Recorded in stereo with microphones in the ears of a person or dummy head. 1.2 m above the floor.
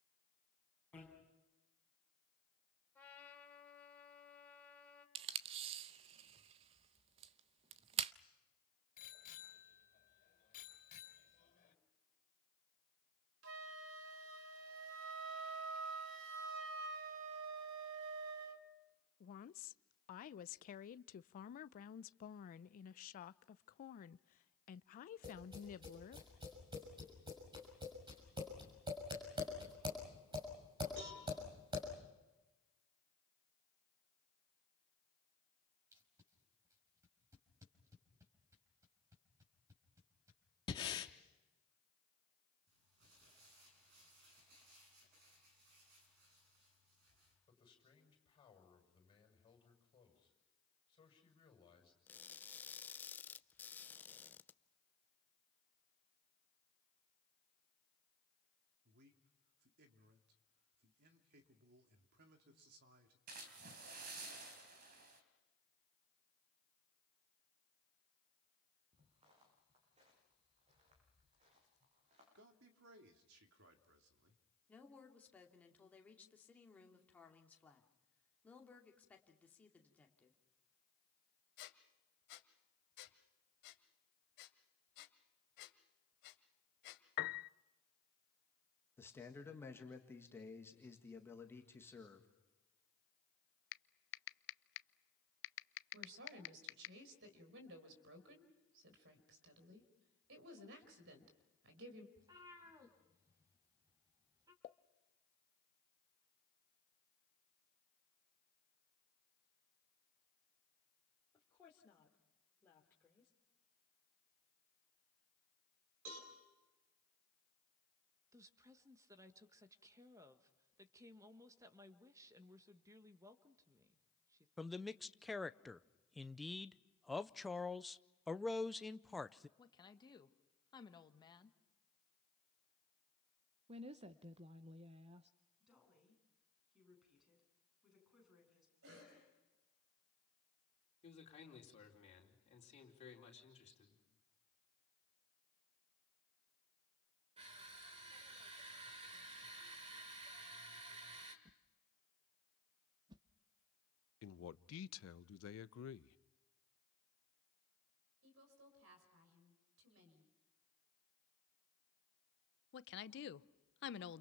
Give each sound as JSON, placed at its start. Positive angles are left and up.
{"t": 0.9, "sound": "a bicycle bell", "side_deg": 10, "distance_m": 7.5}
{"t": 3.0, "sound": "a trumpet", "side_deg": 10, "distance_m": 3.0}
{"t": 5.2, "sound": "tape being pulled", "side_deg": -35, "distance_m": 0.5}
{"t": 9.0, "sound": "a bicycle bell", "side_deg": 50, "distance_m": 3.5}
{"t": 13.4, "sound": "a flute", "side_deg": -85, "distance_m": 2.5}
{"t": 19.2, "sound": "a woman speaking", "side_deg": 45, "distance_m": 0.6}
{"t": 25.2, "sound": "tapping", "side_deg": -30, "distance_m": 6.5}
{"t": 31.0, "sound": "a cowbell", "side_deg": -65, "distance_m": 7.0}
{"t": 35.9, "sound": "tape being pulled", "side_deg": -15, "distance_m": 4.5}
{"t": 40.7, "sound": "breathing", "side_deg": 25, "distance_m": 0.9}
{"t": 42.7, "sound": "crumpling", "side_deg": -65, "distance_m": 8.0}
{"t": 47.5, "sound": "a man speaking", "side_deg": 25, "distance_m": 7.0}
{"t": 52.1, "sound": "crushing", "side_deg": 10, "distance_m": 0.6}
{"t": 58.9, "sound": "a man speaking", "side_deg": -60, "distance_m": 2.0}
{"t": 63.3, "sound": "a splash", "side_deg": -55, "distance_m": 3.5}
{"t": 68.9, "sound": "footsteps", "side_deg": -35, "distance_m": 10.0}
{"t": 72.3, "sound": "a man speaking", "side_deg": -75, "distance_m": 2.5}
{"t": 74.7, "sound": "a woman speaking", "side_deg": 10, "distance_m": 2.5}
{"t": 81.6, "sound": "a squeak", "side_deg": 55, "distance_m": 1.5}
{"t": 87.2, "sound": "a piano", "side_deg": 55, "distance_m": 0.5}
{"t": 89.0, "sound": "a man speaking", "side_deg": 10, "distance_m": 1.9}
{"t": 93.7, "sound": "typing on a keyboard", "side_deg": 60, "distance_m": 0.6}
{"t": 95.9, "sound": "a woman speaking", "side_deg": -70, "distance_m": 5.0}
{"t": 102.2, "sound": "a cat meowing", "side_deg": -20, "distance_m": 4.0}
{"t": 104.6, "sound": "a pop", "side_deg": 30, "distance_m": 0.6}
{"t": 111.3, "sound": "a woman speaking", "side_deg": 15, "distance_m": 3.0}
{"t": 116.0, "sound": "a cowbell", "side_deg": -75, "distance_m": 10.0}
{"t": 118.3, "sound": "a woman speaking", "side_deg": -15, "distance_m": 1.6}
{"t": 124.6, "sound": "a man speaking", "side_deg": 0, "distance_m": 0.6}
{"t": 129.6, "sound": "a woman speaking", "side_deg": 25, "distance_m": 1.5}
{"t": 133.7, "sound": "a woman speaking", "side_deg": -35, "distance_m": 0.7}
{"t": 135.6, "sound": "a woman speaking", "side_deg": -5, "distance_m": 9.5}
{"t": 138.8, "sound": "a cough", "side_deg": -75, "distance_m": 6.0}
{"t": 141.0, "sound": "a man speaking", "side_deg": 35, "distance_m": 4.5}
{"t": 147.4, "sound": "crushing", "side_deg": -35, "distance_m": 1.7}
{"t": 151.4, "sound": "a whoosh", "side_deg": -20, "distance_m": 0.5}
{"t": 154.2, "sound": "a man speaking", "side_deg": 85, "distance_m": 0.7}
{"t": 158.2, "sound": "a woman speaking", "side_deg": -85, "distance_m": 6.5}
{"t": 162.7, "sound": "a woman speaking", "side_deg": 60, "distance_m": 0.8}